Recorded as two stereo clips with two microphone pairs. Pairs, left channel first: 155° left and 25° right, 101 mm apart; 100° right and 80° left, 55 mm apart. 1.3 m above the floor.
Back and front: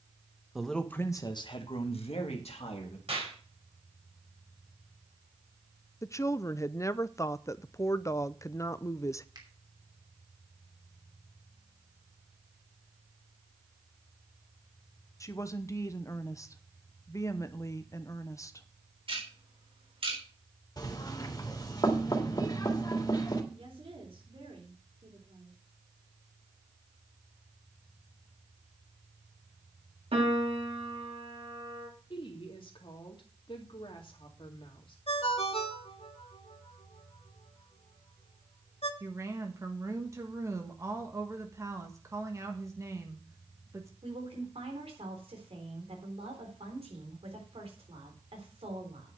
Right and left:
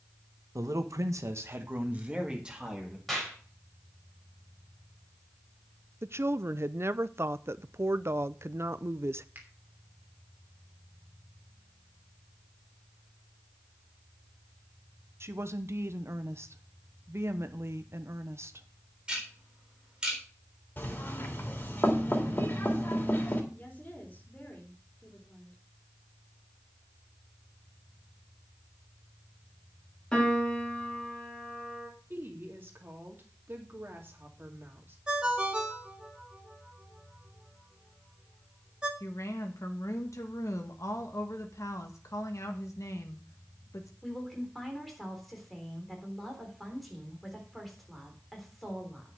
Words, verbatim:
The little princess had grown very tired. The children had never thought that the poor dog could not move his She was indeed in earnest, vehemently in earnest. Yes, it is, very, he replied. He is called the grasshopper mouse. He ran from room to room all over the palace, calling out his name. But we will confine ourselves to saying that the love of Fantine was a first love, a soul love.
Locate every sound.
0.6 s a man speaking: 65° left, 1.3 m; by 3.0 s 160° left, 2.5 m
3.1 s a clap: 10° right, 4.5 m
6.0 s a woman speaking: 105° left, 0.5 m
9.3 s a finger snap: 25° left, 2.5 m
15.2 s a woman speaking: 105° left, 0.9 m
19.1 s ticking: 5° left, 4 m
20.8 s knocking: 150° right, 3 m
23.5 s a woman speaking: 45° right, 4 m
30.1 s a piano: 25° right, 3.5 m
32.1 s a woman speaking: 125° left, 2.5 m
35.1 s a ringtone: 150° left, 1.8 m
39.0 s a woman speaking: 80° right, 1.2 m
44.0 s a woman speaking: 10° right, 3.5 m